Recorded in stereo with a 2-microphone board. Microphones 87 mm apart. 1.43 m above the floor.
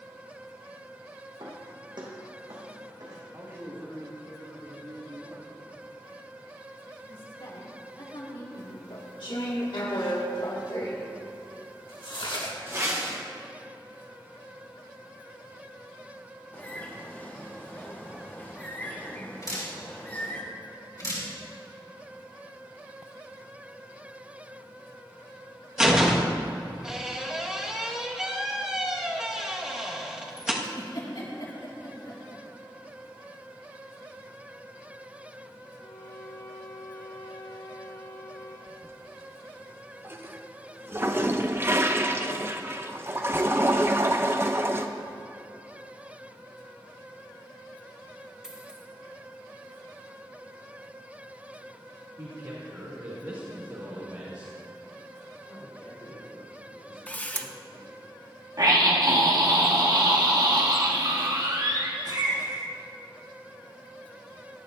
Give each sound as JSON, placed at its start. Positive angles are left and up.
{"t": 1.4, "sound": "footsteps", "side_deg": -60, "distance_m": 3.0}
{"t": 3.3, "sound": "a man speaking", "side_deg": -30, "distance_m": 2.0}
{"t": 7.1, "sound": "a woman speaking", "side_deg": 85, "distance_m": 2.5}
{"t": 8.5, "sound": "chewing", "side_deg": 65, "distance_m": 2.0}
{"t": 12.7, "sound": "a whoosh", "side_deg": -35, "distance_m": 1.9}
{"t": 16.5, "sound": "a bird", "side_deg": 20, "distance_m": 1.4}
{"t": 19.4, "sound": "dripping", "side_deg": 45, "distance_m": 3.0}
{"t": 25.8, "sound": "a door slam", "side_deg": -5, "distance_m": 1.6}
{"t": 30.6, "sound": "a giggle", "side_deg": 60, "distance_m": 4.0}
{"t": 35.8, "sound": "a violin", "side_deg": 55, "distance_m": 3.5}
{"t": 38.7, "sound": "a toilet flushing", "side_deg": -30, "distance_m": 0.6}
{"t": 48.4, "sound": "a dropped coin", "side_deg": -10, "distance_m": 3.0}
{"t": 52.2, "sound": "a man speaking", "side_deg": -45, "distance_m": 3.0}
{"t": 55.5, "sound": "a man speaking", "side_deg": 65, "distance_m": 4.0}
{"t": 57.1, "sound": "a camera shutter", "side_deg": 15, "distance_m": 0.8}
{"t": 58.6, "sound": "a scream", "side_deg": -50, "distance_m": 2.5}